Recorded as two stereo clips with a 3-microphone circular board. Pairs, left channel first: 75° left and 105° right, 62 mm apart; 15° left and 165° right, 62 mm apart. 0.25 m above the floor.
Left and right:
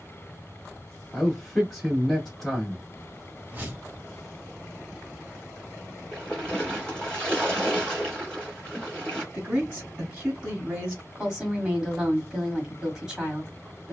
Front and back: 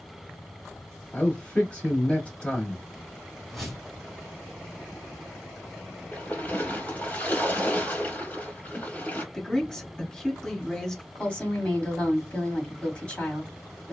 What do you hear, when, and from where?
1.1 s a man speaking: 5° right, 1.3 m
3.5 s a whoosh: 75° right, 1.5 m
6.1 s a splash: 20° left, 1.1 m
9.3 s a man speaking: 50° right, 1.6 m
11.2 s a woman speaking: 40° right, 1.6 m